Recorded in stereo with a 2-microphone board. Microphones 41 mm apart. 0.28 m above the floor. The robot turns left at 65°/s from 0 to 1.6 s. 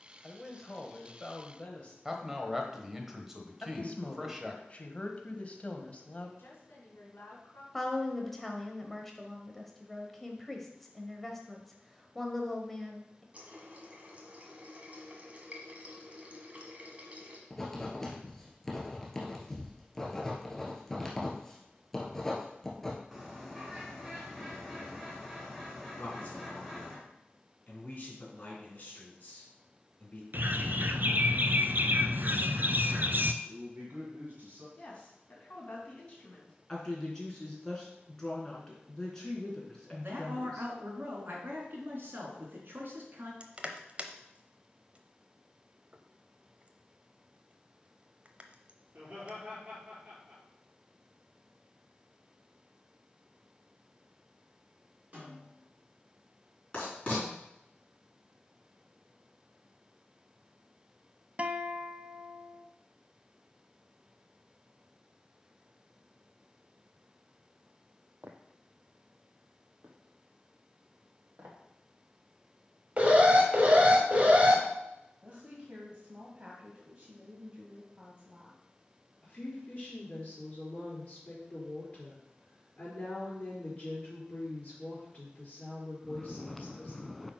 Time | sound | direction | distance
0.2 | a man speaking | centre (ahead or behind) | 1.0 m
2.0 | a man speaking | 10° right (ahead or behind) | 1.2 m
3.6 | a woman speaking | 30° left (ahead or behind) | 1.2 m
6.4 | a woman speaking | 60° left (ahead or behind) | 1.8 m
7.7 | a woman speaking | 5° left (ahead or behind) | 1.0 m
13.3 | a running tap | 30° right (ahead or behind) | 1.5 m
17.5 | writing | 10° left (ahead or behind) | 2 m
23.1 | a bird | 10° right (ahead or behind) | 2.5 m
26.0 | a man speaking | 35° left (ahead or behind) | 3 m
30.3 | a bird | 50° right (ahead or behind) | 0.6 m
33.4 | a man speaking | 40° right (ahead or behind) | 3 m
34.8 | a woman speaking | 30° left (ahead or behind) | 2.5 m
36.7 | a woman speaking | 10° left (ahead or behind) | 3 m
40.0 | a man speaking | 55° right (ahead or behind) | 3 m
43.4 | crushing | 30° right (ahead or behind) | 0.8 m
48.9 | laughter | 45° right (ahead or behind) | 4.5 m
55.1 | a snare drum | 40° right (ahead or behind) | 4.5 m
56.7 | writing | 25° left (ahead or behind) | 4 m
61.4 | a guitar | 30° right (ahead or behind) | 0.6 m
68.2 | footsteps | 55° right (ahead or behind) | 0.8 m
73.0 | an alarm | 30° right (ahead or behind) | 1.3 m
75.2 | a woman speaking | 30° right (ahead or behind) | 1.5 m
79.2 | a woman speaking | 35° left (ahead or behind) | 4 m
86.0 | snoring | 5° left (ahead or behind) | 0.6 m